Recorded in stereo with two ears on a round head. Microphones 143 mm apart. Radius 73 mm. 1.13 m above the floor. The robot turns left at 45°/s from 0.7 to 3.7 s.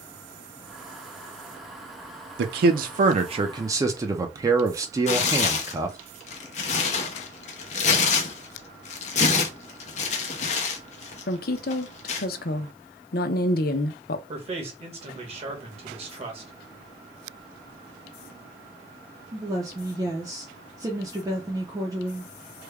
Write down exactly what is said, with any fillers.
The kids' furniture consisted of a pair of steel handcuffs, from Quito to Cuzco, not an Indian, but... Her face instantly sharpened to distrust. Bless me, yes, said Mister Bethany cordially.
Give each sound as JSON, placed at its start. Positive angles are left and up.
{"t": 2.4, "sound": "a man speaking", "azimuth_deg": -100, "distance_m": 0.5}
{"t": 5.1, "sound": "tearing paper", "side_deg": 45, "distance_m": 0.7}
{"t": 11.3, "sound": "a woman speaking", "side_deg": 65, "distance_m": 0.6}
{"t": 14.3, "sound": "a man speaking", "side_deg": -40, "distance_m": 1.4}
{"t": 19.3, "sound": "a woman speaking", "side_deg": -20, "distance_m": 0.6}